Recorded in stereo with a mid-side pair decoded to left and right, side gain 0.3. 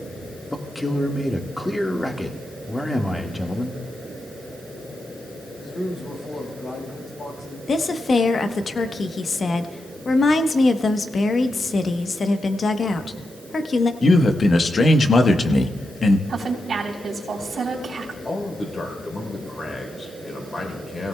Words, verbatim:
Bookkiller made a clear racket. Where am I, gentlemen? His rooms were full of dry goods boxes. This affair of the turkey, he said, reminds me of those buried cities that have been dug out. Hercule... You have been a strange mother to me, and... Puffin added his falsetto cackle. All of the dark among the crags, in a mining cavern.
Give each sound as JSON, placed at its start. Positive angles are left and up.
{"t": 0.5, "sound": "a man speaking", "azimuth_deg": 20, "distance_m": 1.7}
{"t": 5.6, "sound": "a man speaking", "azimuth_deg": 65, "distance_m": 6.0}
{"t": 7.7, "sound": "a woman speaking", "azimuth_deg": 55, "distance_m": 1.1}
{"t": 14.0, "sound": "a man speaking", "azimuth_deg": 55, "distance_m": 1.2}
{"t": 16.3, "sound": "a woman speaking", "azimuth_deg": -55, "distance_m": 3.5}
{"t": 18.2, "sound": "a man speaking", "azimuth_deg": 45, "distance_m": 4.0}